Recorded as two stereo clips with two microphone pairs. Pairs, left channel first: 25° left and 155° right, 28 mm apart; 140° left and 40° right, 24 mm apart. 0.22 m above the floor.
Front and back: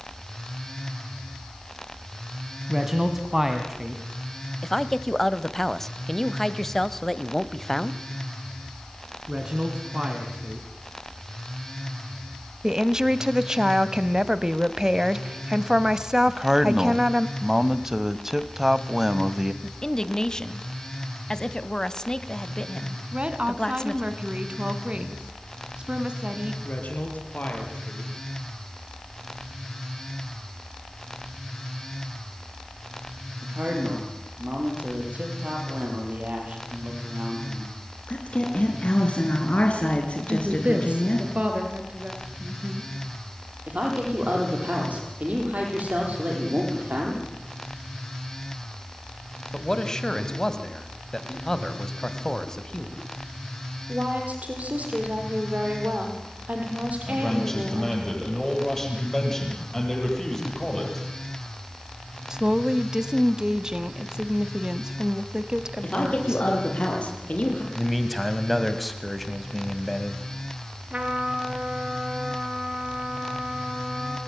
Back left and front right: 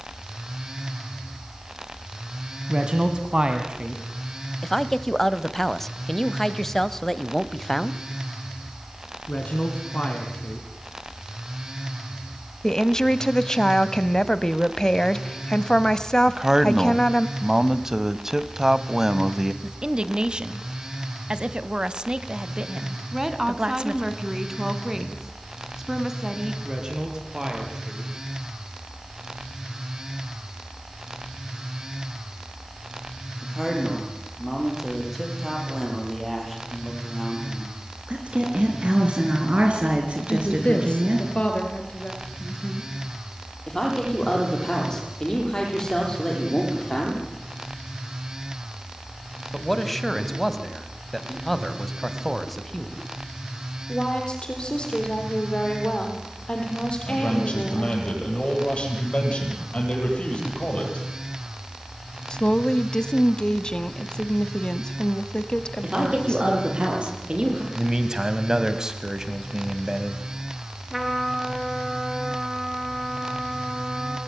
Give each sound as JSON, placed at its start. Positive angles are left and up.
{"t": 2.7, "sound": "a man speaking", "azimuth_deg": -75, "distance_m": 1.8}
{"t": 4.6, "sound": "a woman speaking", "azimuth_deg": 90, "distance_m": 1.0}
{"t": 9.3, "sound": "a man speaking", "azimuth_deg": 155, "distance_m": 3.0}
{"t": 12.6, "sound": "a woman speaking", "azimuth_deg": 170, "distance_m": 1.0}
{"t": 16.3, "sound": "a man speaking", "azimuth_deg": -95, "distance_m": 1.1}
{"t": 19.6, "sound": "a woman speaking", "azimuth_deg": -20, "distance_m": 1.3}
{"t": 23.1, "sound": "a woman speaking", "azimuth_deg": -110, "distance_m": 2.5}
{"t": 26.6, "sound": "a man speaking", "azimuth_deg": 20, "distance_m": 6.0}
{"t": 33.4, "sound": "a man speaking", "azimuth_deg": -130, "distance_m": 6.5}
{"t": 38.1, "sound": "a woman speaking", "azimuth_deg": -5, "distance_m": 3.5}
{"t": 40.3, "sound": "a woman speaking", "azimuth_deg": 175, "distance_m": 5.0}
{"t": 43.7, "sound": "a woman speaking", "azimuth_deg": -155, "distance_m": 8.5}
{"t": 49.5, "sound": "a man speaking", "azimuth_deg": 65, "distance_m": 1.8}
{"t": 53.9, "sound": "a woman speaking", "azimuth_deg": -170, "distance_m": 6.5}
{"t": 57.1, "sound": "a man speaking", "azimuth_deg": 105, "distance_m": 8.5}
{"t": 62.3, "sound": "a woman speaking", "azimuth_deg": 160, "distance_m": 1.2}
{"t": 65.8, "sound": "a woman speaking", "azimuth_deg": 0, "distance_m": 7.0}
{"t": 67.7, "sound": "a man speaking", "azimuth_deg": -60, "distance_m": 1.6}
{"t": 70.9, "sound": "a trumpet", "azimuth_deg": -120, "distance_m": 4.0}